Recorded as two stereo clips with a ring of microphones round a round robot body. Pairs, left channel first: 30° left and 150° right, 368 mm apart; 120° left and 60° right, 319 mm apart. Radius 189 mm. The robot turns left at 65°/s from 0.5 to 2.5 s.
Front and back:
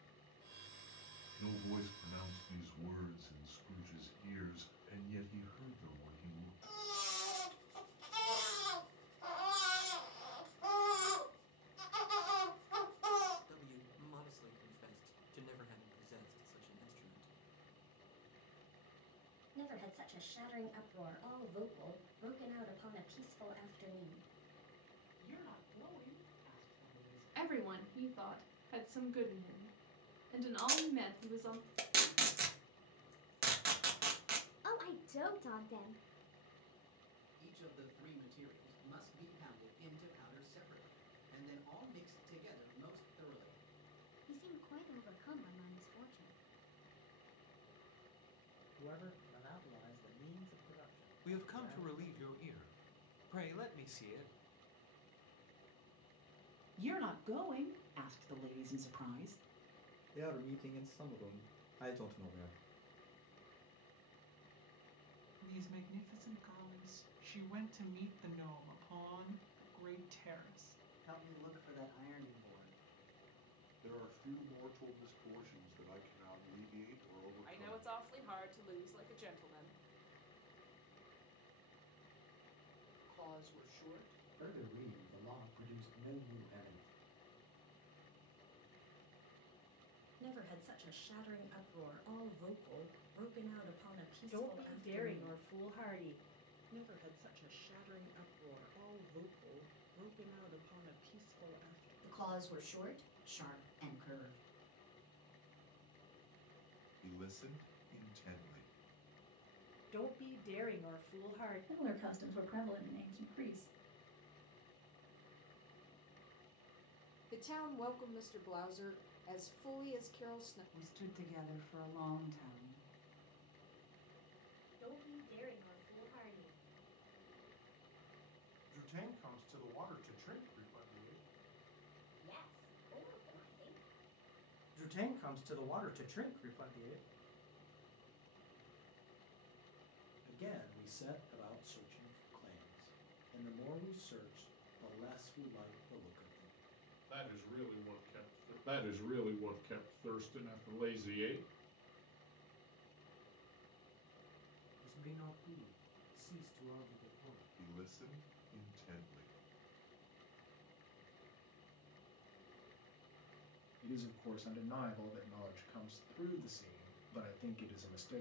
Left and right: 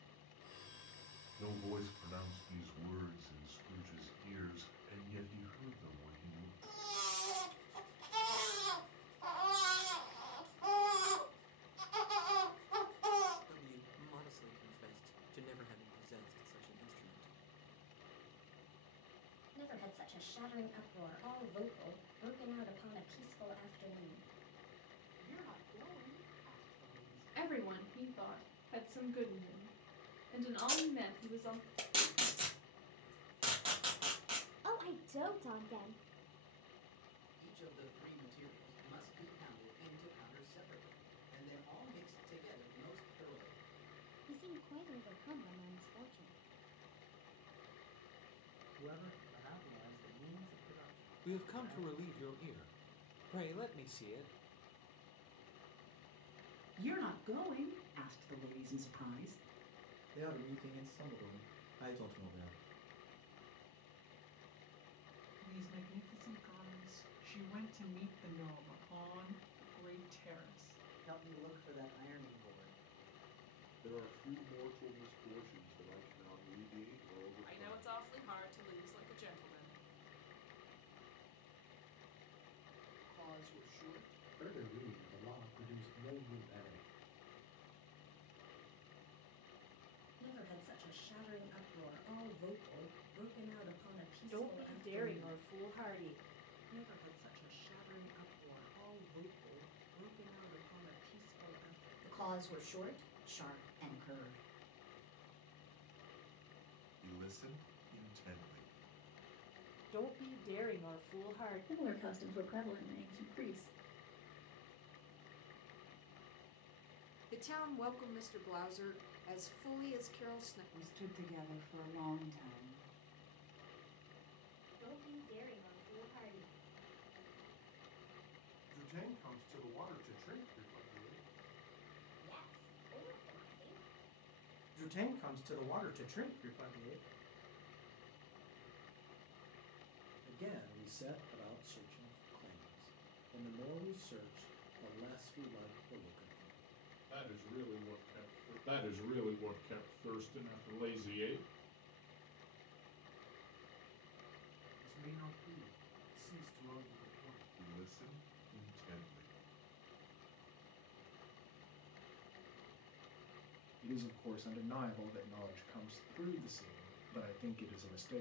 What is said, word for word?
No voice pronounced these words in Scrooge's ears, and yet he heard them when he looked. W modestly confessed to never having possessed such an instrument. Never had such a shattering uproar, all vocal, broken out upon a peaceful afternoon. "You're not going?" asked Louise. Everyone, he thought, had some good in him, and in all he met he was on... Oh, I dote on them! Each of the three materials must be pounded into powder separately, and then all mixed together most thoroughly. He seemed quite overcome by my misfortune. Whoever monopolized the means of production... We have come to relieve your ear. Pray, let me see it. "You're not going?" asked the ladies in surprise. "They are meeting in some room. I don't know where." These magnificent garments, she went to meet the gnome upon the great terrace. "Help me look for that ironing board." "There are few mortal misfortunes that I cannot alleviate or overcome." "I know it's awfully hard to lose like a gentleman." The claws were short. Further reading of the law produced no new evidence. Never had such a shattering uproar, all vocal, broken out upon a peaceful Don't be afternoon. Daring or foolhardy. Never had such a shattering uproar, all vocal, broken out upon a peaceful afternoon. The claws were short, sharp, and curved. He listened intently. Don't be daring or foolhardy. Similar customs were prevalent in ancient Greece. The town welcomed Mister Blauser as fully as Carol Snow. We stood together for a long time. Don't be daring or foolhardy. Jane comes to the water to drink, replied Louis. Yes, all of them, I think. Jane comes to the water to drink, replied the ape. Again we set about searching for clams, and the more we searched, the less we liked the look of them. That is really what kept that is really what kept Thurston at the Lazy Ape. This may not be. Cease to argue the point. He listened intently. It is of course undeniable that knowledge comes through the seeing, but I think it is a mistake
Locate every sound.
1.4 s a man speaking: 50° left, 1.9 m; by 6.5 s 20° right, 1.9 m
6.6 s a baby crying: 35° right, 1.9 m
13.5 s a man speaking: 75° left, 0.6 m
19.6 s a woman speaking: 165° left, 1.4 m
25.2 s a woman speaking: 40° right, 1.8 m
27.4 s a woman speaking: straight behind, 1.2 m
30.6 s tape being pulled: 115° right, 0.7 m
34.6 s a woman speaking: 10° right, 0.5 m
37.4 s a man speaking: 170° left, 1.3 m
44.3 s a woman speaking: 5° left, 0.6 m
48.8 s a man speaking: 30° right, 0.6 m
51.2 s a man speaking: 50° left, 0.7 m
56.8 s a woman speaking: 90° right, 0.8 m
60.1 s a man speaking: 60° right, 0.7 m
65.4 s a woman speaking: 150° right, 0.9 m
71.0 s a man speaking: straight ahead, 1.5 m
73.8 s a man speaking: 155° right, 1.1 m
77.5 s a woman speaking: 125° left, 0.8 m
83.0 s a woman speaking: 5° left, 1.8 m
84.4 s a man speaking: 160° right, 1.5 m
90.2 s a woman speaking: 170° left, 0.9 m
94.3 s a woman speaking: 30° right, 1.3 m
96.7 s a woman speaking: 85° right, 0.5 m
102.0 s a woman speaking: 15° right, 1.6 m
107.0 s a man speaking: 25° right, 1.0 m
109.9 s a woman speaking: 65° left, 0.6 m
111.7 s a woman speaking: 165° right, 1.4 m
117.3 s a woman speaking: 105° left, 0.6 m
120.7 s a woman speaking: 5° left, 1.0 m
124.8 s a woman speaking: 40° right, 1.8 m
128.7 s a man speaking: 175° right, 1.6 m
132.2 s a woman speaking: 40° right, 2 m
134.8 s a man speaking: 75° left, 1.0 m
140.2 s a man speaking: straight ahead, 0.6 m
147.1 s a man speaking: 165° right, 1.4 m
148.7 s a man speaking: 95° right, 0.9 m
154.8 s a man speaking: 20° right, 2 m
157.6 s a man speaking: 65° right, 1.0 m
163.8 s a man speaking: 35° left, 1.3 m